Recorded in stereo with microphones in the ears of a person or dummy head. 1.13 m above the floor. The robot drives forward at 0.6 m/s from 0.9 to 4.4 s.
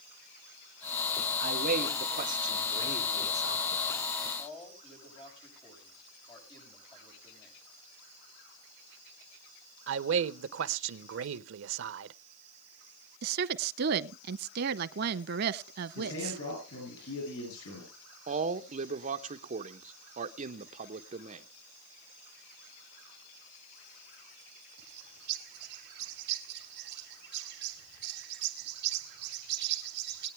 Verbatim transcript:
I raised the question bravely as I could. All LibriVox recordings are in the public domain. I waved the question gravely aside. The servant stood and stared like one bereft of wits. His hand dropped from the key of the instrument. All LibriVox recordings are in the public domain.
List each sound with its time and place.
1.4 s a man speaking: 50° right (ahead or behind), 2.5 m; by 3.8 s 35° right (ahead or behind), 3.5 m
4.4 s a man speaking: 20° left (ahead or behind), 7.5 m
9.9 s a man speaking: 70° right (ahead or behind), 0.7 m
13.2 s a woman speaking: 55° right (ahead or behind), 0.8 m
15.9 s a man speaking: 85° left, 9 m
18.3 s a man speaking: 40° right (ahead or behind), 0.9 m
24.8 s a bird: 60° right (ahead or behind), 3.5 m